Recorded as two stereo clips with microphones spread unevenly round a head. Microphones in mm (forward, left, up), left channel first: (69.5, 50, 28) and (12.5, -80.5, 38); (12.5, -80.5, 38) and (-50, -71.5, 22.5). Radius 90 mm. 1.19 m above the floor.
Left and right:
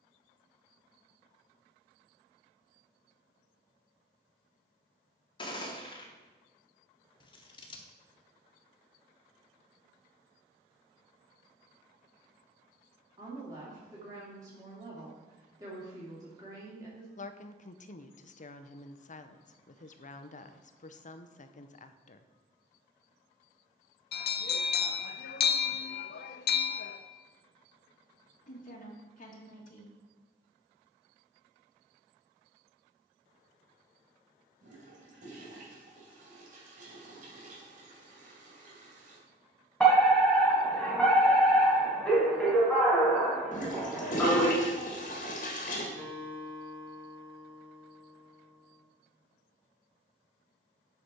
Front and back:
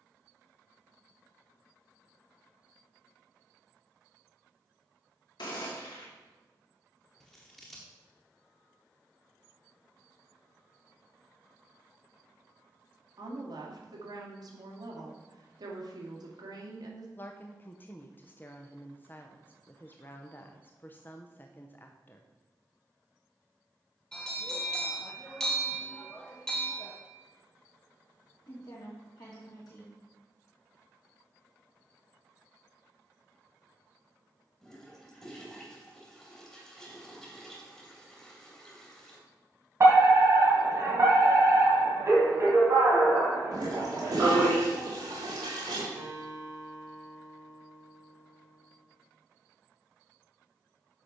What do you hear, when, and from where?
5.4 s a gunshot: 10° left, 2.0 m
7.2 s scissors: 45° left, 0.8 m
13.2 s a woman speaking: 175° left, 2.5 m
17.2 s a woman speaking: 60° left, 0.7 m
24.1 s a bell: 75° left, 0.5 m
28.5 s a woman speaking: 40° left, 1.9 m
34.6 s a toilet flushing: 85° right, 2.5 m
39.8 s a fire alarm: 150° left, 2.5 m
43.5 s a toilet flushing: 115° left, 1.3 m
45.9 s a guitar: 135° right, 3.5 m